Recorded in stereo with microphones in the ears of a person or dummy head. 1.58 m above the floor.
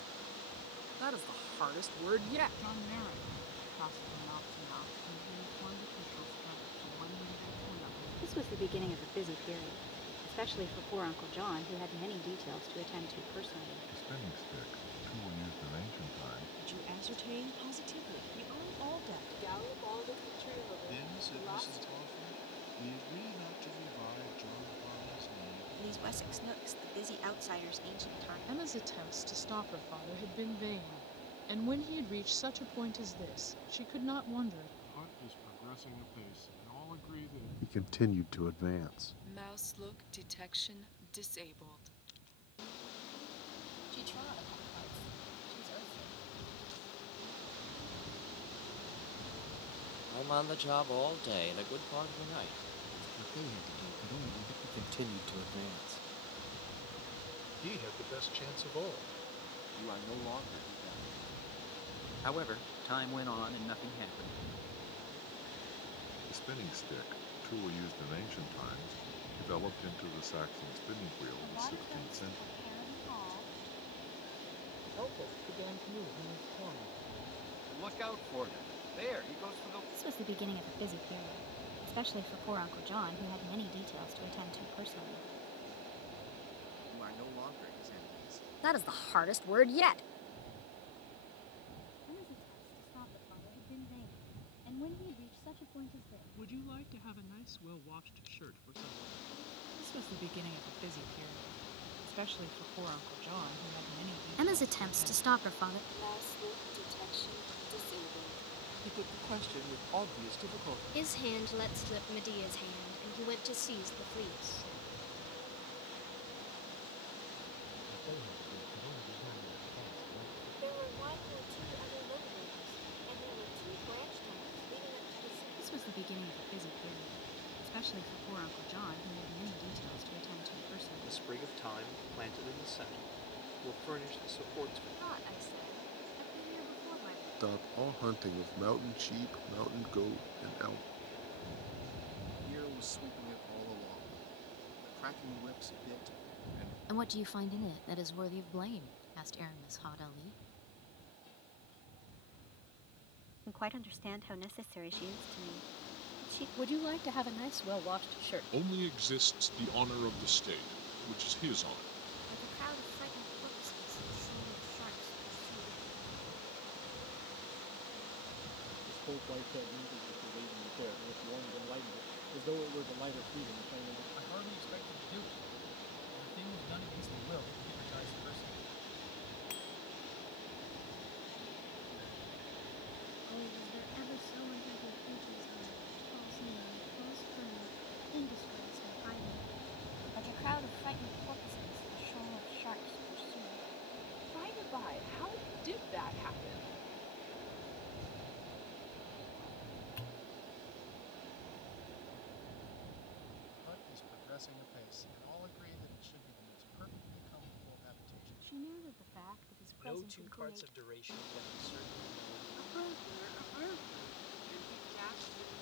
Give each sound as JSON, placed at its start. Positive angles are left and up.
{"t": 1.0, "sound": "a woman speaking", "side_deg": -50}
{"t": 2.6, "sound": "a woman speaking", "side_deg": 55}
{"t": 8.2, "sound": "a woman speaking", "side_deg": 0}
{"t": 13.9, "sound": "a man speaking", "side_deg": 25}
{"t": 16.6, "sound": "a woman speaking", "side_deg": -45}
{"t": 19.3, "sound": "a woman speaking", "side_deg": 25}
{"t": 20.9, "sound": "a man speaking", "side_deg": 55}
{"t": 25.8, "sound": "a woman speaking", "side_deg": -75}
{"t": 28.5, "sound": "a woman speaking", "side_deg": -25}
{"t": 34.8, "sound": "a man speaking", "side_deg": 35}
{"t": 37.6, "sound": "a man speaking", "side_deg": 65}
{"t": 39.2, "sound": "a woman speaking", "side_deg": -5}
{"t": 43.9, "sound": "a woman speaking", "side_deg": 40}
{"t": 50.1, "sound": "a man speaking", "side_deg": 45}
{"t": 53.2, "sound": "a man speaking", "side_deg": 55}
{"t": 54.6, "sound": "a man speaking", "side_deg": -25}
{"t": 57.6, "sound": "a man speaking", "side_deg": 5}
{"t": 59.8, "sound": "a man speaking", "side_deg": 30}
{"t": 62.2, "sound": "a man speaking", "side_deg": 25}
{"t": 66.3, "sound": "a man speaking", "side_deg": 50}
{"t": 71.4, "sound": "a woman speaking", "side_deg": 40}
{"t": 75.0, "sound": "a man speaking", "side_deg": -25}
{"t": 77.7, "sound": "a man speaking", "side_deg": 0}
{"t": 79.9, "sound": "a woman speaking", "side_deg": -20}
{"t": 86.9, "sound": "a man speaking", "side_deg": -60}
{"t": 88.6, "sound": "a woman speaking", "side_deg": 60}
{"t": 92.1, "sound": "a woman speaking", "side_deg": 40}
{"t": 96.3, "sound": "a woman speaking", "side_deg": 55}
{"t": 99.8, "sound": "a woman speaking", "side_deg": -35}
{"t": 104.4, "sound": "a woman speaking", "side_deg": -55}
{"t": 105.9, "sound": "a woman speaking", "side_deg": 30}
{"t": 108.8, "sound": "a woman speaking", "side_deg": -40}
{"t": 110.9, "sound": "a woman speaking", "side_deg": 55}
{"t": 117.9, "sound": "a man speaking", "side_deg": 85}
{"t": 120.6, "sound": "a woman speaking", "side_deg": -25}
{"t": 125.6, "sound": "a woman speaking", "side_deg": 15}
{"t": 131.1, "sound": "a man speaking", "side_deg": 0}
{"t": 135.0, "sound": "a woman speaking", "side_deg": -85}
{"t": 137.4, "sound": "a man speaking", "side_deg": -65}
{"t": 142.5, "sound": "a man speaking", "side_deg": -75}
{"t": 146.9, "sound": "a woman speaking", "side_deg": 80}
{"t": 153.5, "sound": "a woman speaking", "side_deg": -5}
{"t": 156.6, "sound": "a woman speaking", "side_deg": 15}
{"t": 158.5, "sound": "a man speaking", "side_deg": -60}
{"t": 162.3, "sound": "a woman speaking", "side_deg": -60}
{"t": 168.9, "sound": "a man speaking", "side_deg": -20}
{"t": 174.2, "sound": "a man speaking", "side_deg": 55}
{"t": 179.5, "sound": "a bicycle bell", "side_deg": 50}
{"t": 183.3, "sound": "a woman speaking", "side_deg": 65}
{"t": 190.2, "sound": "a woman speaking", "side_deg": 30}
{"t": 194.3, "sound": "a woman speaking", "side_deg": 5}
{"t": 200.0, "sound": "a pop", "side_deg": 20}
{"t": 203.5, "sound": "a man speaking", "side_deg": 75}
{"t": 208.4, "sound": "a woman speaking", "side_deg": -10}
{"t": 209.8, "sound": "a man speaking", "side_deg": 65}
{"t": 212.6, "sound": "a woman speaking", "side_deg": 70}